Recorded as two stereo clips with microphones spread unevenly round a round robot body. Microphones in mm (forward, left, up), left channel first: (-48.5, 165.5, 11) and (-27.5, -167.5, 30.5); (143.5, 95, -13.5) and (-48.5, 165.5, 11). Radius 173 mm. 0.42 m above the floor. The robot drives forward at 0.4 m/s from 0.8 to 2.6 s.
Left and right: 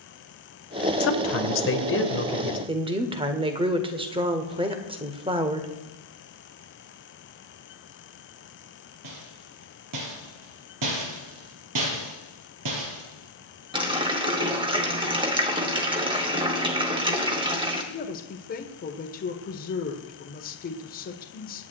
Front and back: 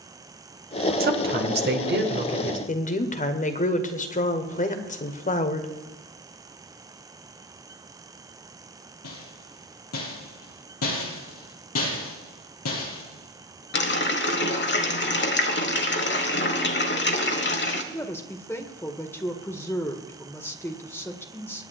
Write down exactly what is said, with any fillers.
Sometimes they did look at his. In due time they grew into strong plants and flowered. Let us be thankful that you are preserved from a state of such insects.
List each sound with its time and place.
1.0 s a woman speaking: 125° left, 1.8 m; by 2.6 s 140° left, 2 m
2.7 s a woman speaking: 15° right, 1.4 m
9.0 s a rattle: 50° right, 2.5 m
13.7 s a running tap: 10° right, 1.4 m
17.9 s a woman speaking: 45° left, 1.5 m